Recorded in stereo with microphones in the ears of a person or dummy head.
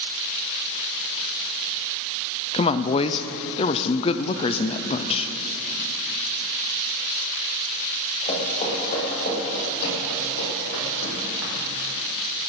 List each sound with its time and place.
2.5 s a woman speaking: 30° left (ahead or behind), 0.5 m
8.3 s footsteps: 35° left (ahead or behind), 4 m; by 11.5 s 70° left (ahead or behind), 5.5 m